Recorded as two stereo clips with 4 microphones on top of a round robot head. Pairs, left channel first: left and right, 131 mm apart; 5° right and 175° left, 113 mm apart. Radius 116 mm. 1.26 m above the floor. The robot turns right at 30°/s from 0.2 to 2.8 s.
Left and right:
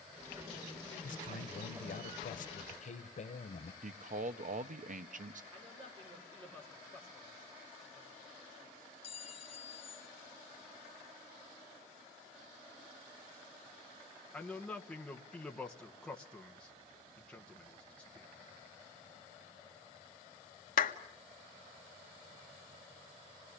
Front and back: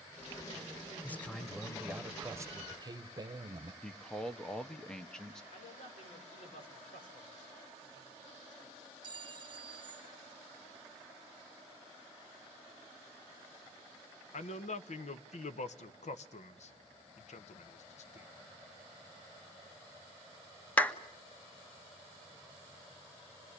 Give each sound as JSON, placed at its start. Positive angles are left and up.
{"t": 1.0, "sound": "a man speaking", "azimuth_deg": 65, "distance_m": 1.0}
{"t": 3.8, "sound": "a man speaking", "azimuth_deg": -90, "distance_m": 0.9}
{"t": 5.5, "sound": "a man speaking", "azimuth_deg": -25, "distance_m": 5.5}
{"t": 9.0, "sound": "a clink", "azimuth_deg": 130, "distance_m": 0.7}
{"t": 14.3, "sound": "a man speaking", "azimuth_deg": 5, "distance_m": 1.1}
{"t": 20.8, "sound": "a clap", "azimuth_deg": 70, "distance_m": 1.4}